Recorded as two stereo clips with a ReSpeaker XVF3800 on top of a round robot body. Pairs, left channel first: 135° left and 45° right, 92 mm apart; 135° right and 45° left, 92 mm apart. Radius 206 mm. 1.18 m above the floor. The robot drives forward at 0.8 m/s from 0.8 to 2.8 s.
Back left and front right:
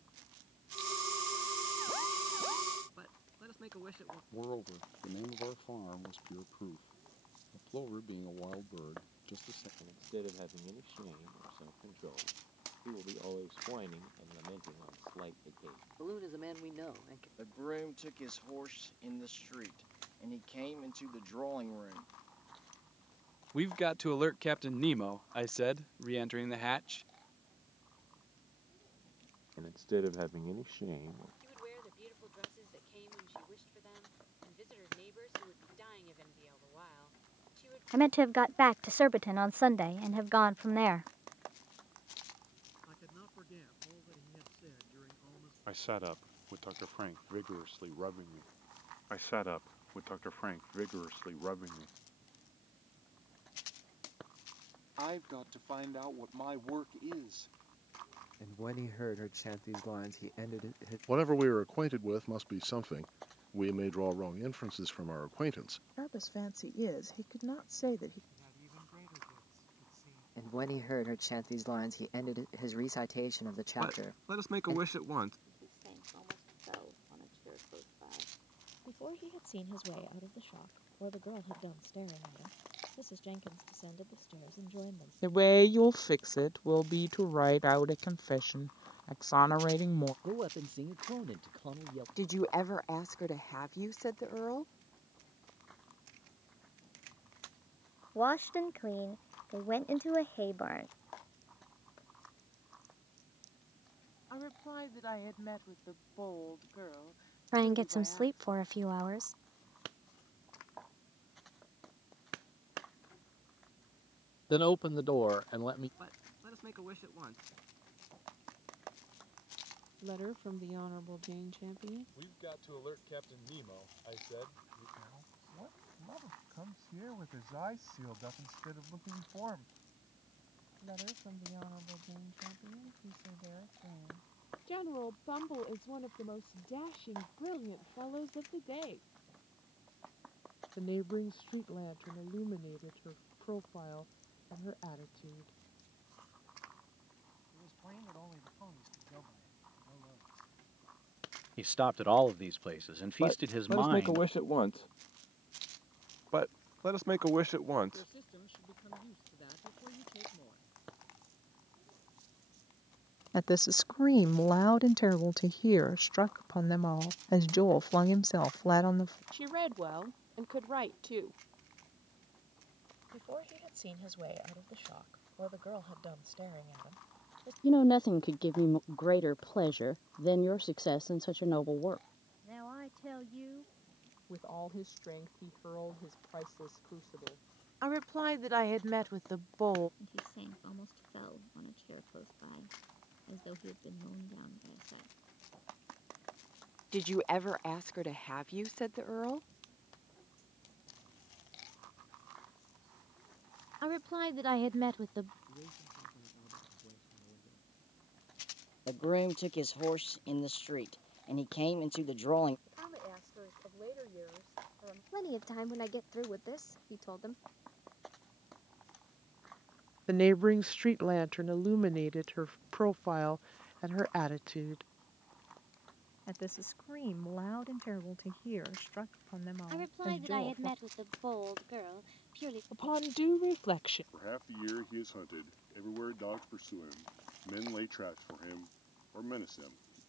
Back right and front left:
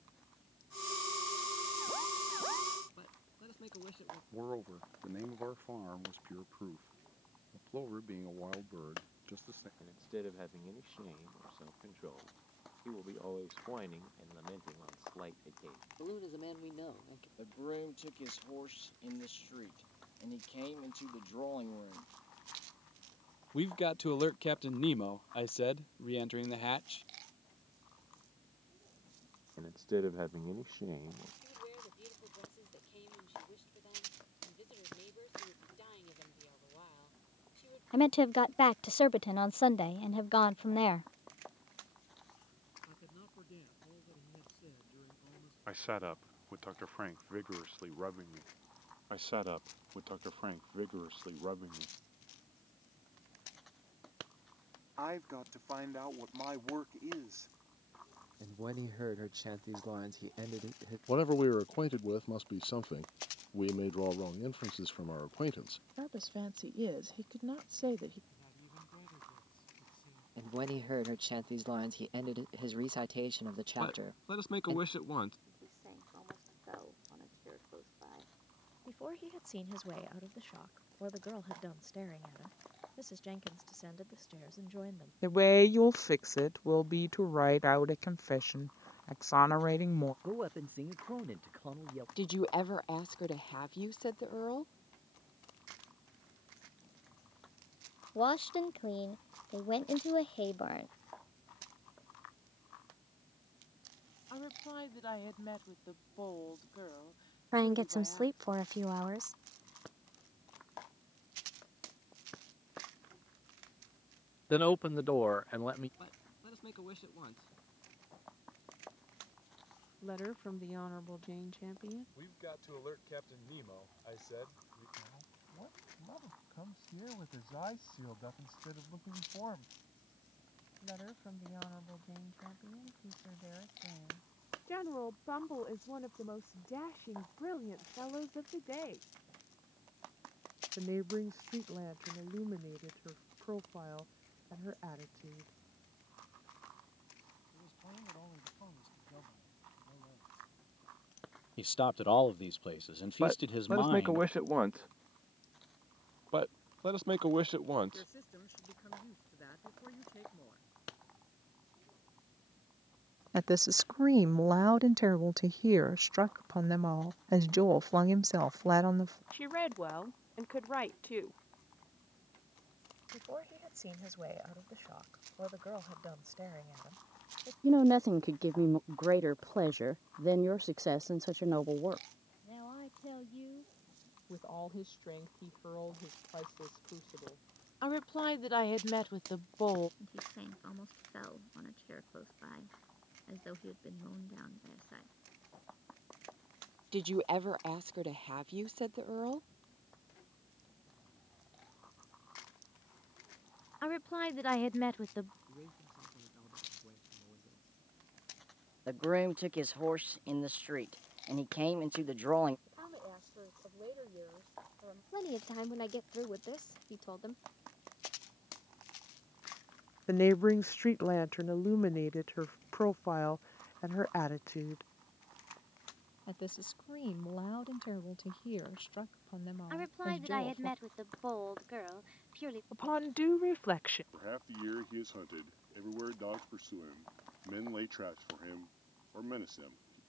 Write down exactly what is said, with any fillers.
But let us make a wish it will. Moreover, the name of our farm was pure proof. The plover being a wild bird, just a second. Instead of having any shame or self-control, he will be always whining and lamenting on slight occasion. Balloon is a man we know. The groom took his horse in the street, and he came into the drawing room. We've got to alert Captain Nemo, I said, re-entering the hatch. And instead of having any shame... She would wear the beautiful dresses that came when she wished for them, and visitors' neighbors who would be dying of envy all the while. She would... I meant to have got back to Surbiton on Sunday and have gone from there. I could not forget all that he had said during Alma's... I sat up, with Doctor Frank vigorously rubbing me. I sat up, with Doctor Frank vigorously rubbing me. I've got to find out what my work is. And when he heard her chant these lines, he ended it. His... Whatever we are acquainted with must be something. We may draw wrong inferences from our acquaintance. Sharp as fancy is, he could not say that he... And when he heard her chant these lines, he ended his recitation of the chapter. But let us make a and... wish at once. His saints almost fell on a chair close by. Before he had seen his way out of the shock, or the girl had done staring at him, Missus Jenkins descended the stairs and joined them. The way you'll fix it will be to write out a confession exonerating more. Go up and sing a cronan to Colonel Yelp. Did you ever ask her to have you? Said the Earl. Washed and clean, they went into a hay barn. I replied that I had met with the bold girl. Try and get some sleep for a few hours. Then open the door and let me... Let, let us make a wish at once. Letter from the Honorable Jane Champion. We've got to alert Captain Nemo, I said. What lover comes here with his eyes sealed up instead of looking for him? Letter from the Honorable Jane Champion to Sir Derek Graham. General Bumble is one of the most dashing, brilliant fellows of the day. The neighboring street lantern illuminated her profile and her attitude. It was plain that only the ponies could go by it, no others. He stopped at all of these places and feasted but his let mind. Let us make a wish at once. But let us make a wish at once. Your system should become used to that before you take more. At this, a scream, loud and terrible to hear, struck upon them all, as Joel flung himself flat on the floor. She read well, and could write, too. Before he had seen his way out of the shock, or the girl had done staring at him... You know, nothing could give me greater pleasure than your success in such a noble work. Now I tell you... With all his strength, he hurled his priceless crucible. I replied that I had met with the bowl. And he sank, almost fell on a chair close by, as though he had been mown down by a scythe. Did you ever ask her to have you? Said the Earl. I replied that I had met with the... The groom took his horse in the street, and he came into the drawing... The Comet Masters of later years... There are plenty of time when I get through with this, he told them. The neighboring street lantern illuminated her profile and her attitude. At this, a scream, loud and terrible to hear, struck upon them all. I replied that I had met with the bold girl, purely... Upon due reflection. For half the year he is hunted. Everywhere dogs pursue him. Men lay traps for him, or menace him.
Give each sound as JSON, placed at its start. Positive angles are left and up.
{"t": 3.0, "sound": "a man speaking", "azimuth_deg": -125}
{"t": 4.3, "sound": "a man speaking", "azimuth_deg": 110}
{"t": 9.8, "sound": "a man speaking", "azimuth_deg": -35}
{"t": 16.0, "sound": "a man speaking", "azimuth_deg": -120}
{"t": 17.4, "sound": "a man speaking", "azimuth_deg": -140}
{"t": 23.5, "sound": "a man speaking", "azimuth_deg": -140}
{"t": 29.6, "sound": "a man speaking", "azimuth_deg": 0}
{"t": 31.4, "sound": "a woman speaking", "azimuth_deg": -140}
{"t": 37.9, "sound": "a woman speaking", "azimuth_deg": -115}
{"t": 42.9, "sound": "a man speaking", "azimuth_deg": -145}
{"t": 45.7, "sound": "a man speaking", "azimuth_deg": -30}
{"t": 49.1, "sound": "a man speaking", "azimuth_deg": 65}
{"t": 55.0, "sound": "a man speaking", "azimuth_deg": -15}
{"t": 58.4, "sound": "a man speaking", "azimuth_deg": 80}
{"t": 61.1, "sound": "a man speaking", "azimuth_deg": -135}
{"t": 66.0, "sound": "a woman speaking", "azimuth_deg": 80}
{"t": 68.3, "sound": "a man speaking", "azimuth_deg": -105}
{"t": 70.4, "sound": "a man speaking", "azimuth_deg": 80}
{"t": 73.8, "sound": "a man speaking", "azimuth_deg": -100}
{"t": 75.5, "sound": "a woman speaking", "azimuth_deg": -10}
{"t": 78.9, "sound": "a woman speaking", "azimuth_deg": 140}
{"t": 85.2, "sound": "a woman speaking", "azimuth_deg": 175}
{"t": 90.2, "sound": "a man speaking", "azimuth_deg": -25}
{"t": 92.2, "sound": "a woman speaking", "azimuth_deg": -170}
{"t": 98.2, "sound": "a woman speaking", "azimuth_deg": -155}
{"t": 104.3, "sound": "a woman speaking", "azimuth_deg": -175}
{"t": 107.5, "sound": "a woman speaking", "azimuth_deg": 0}
{"t": 114.5, "sound": "a man speaking", "azimuth_deg": 155}
{"t": 116.0, "sound": "a man speaking", "azimuth_deg": -110}
{"t": 120.0, "sound": "a woman speaking", "azimuth_deg": -55}
{"t": 122.2, "sound": "a man speaking", "azimuth_deg": 175}
{"t": 125.0, "sound": "a man speaking", "azimuth_deg": -100}
{"t": 130.8, "sound": "a woman speaking", "azimuth_deg": -55}
{"t": 134.7, "sound": "a woman speaking", "azimuth_deg": 160}
{"t": 140.8, "sound": "a woman speaking", "azimuth_deg": 100}
{"t": 147.5, "sound": "a man speaking", "azimuth_deg": -145}
{"t": 151.6, "sound": "a man speaking", "azimuth_deg": -120}
{"t": 153.2, "sound": "a man speaking", "azimuth_deg": 120}
{"t": 156.3, "sound": "a man speaking", "azimuth_deg": 15}
{"t": 157.9, "sound": "a woman speaking", "azimuth_deg": 160}
{"t": 163.3, "sound": "a woman speaking", "azimuth_deg": 90}
{"t": 169.3, "sound": "a woman speaking", "azimuth_deg": -65}
{"t": 173.1, "sound": "a woman speaking", "azimuth_deg": -15}
{"t": 177.6, "sound": "a woman speaking", "azimuth_deg": 95}
{"t": 182.4, "sound": "a woman speaking", "azimuth_deg": -130}
{"t": 184.3, "sound": "a woman speaking", "azimuth_deg": -175}
{"t": 187.8, "sound": "a woman speaking", "azimuth_deg": -100}
{"t": 190.0, "sound": "a woman speaking", "azimuth_deg": 150}
{"t": 196.9, "sound": "a woman speaking", "azimuth_deg": 55}
{"t": 203.8, "sound": "a woman speaking", "azimuth_deg": -65}
{"t": 205.5, "sound": "a man speaking", "azimuth_deg": 135}
{"t": 208.9, "sound": "a man speaking", "azimuth_deg": 120}
{"t": 212.7, "sound": "a woman speaking", "azimuth_deg": 5}
{"t": 215.1, "sound": "a woman speaking", "azimuth_deg": -175}
{"t": 220.1, "sound": "a woman speaking", "azimuth_deg": -115}
{"t": 226.3, "sound": "a woman speaking", "azimuth_deg": -160}
{"t": 229.7, "sound": "a woman speaking", "azimuth_deg": -35}
{"t": 232.7, "sound": "a woman speaking", "azimuth_deg": 150}
{"t": 234.1, "sound": "a man speaking", "azimuth_deg": 90}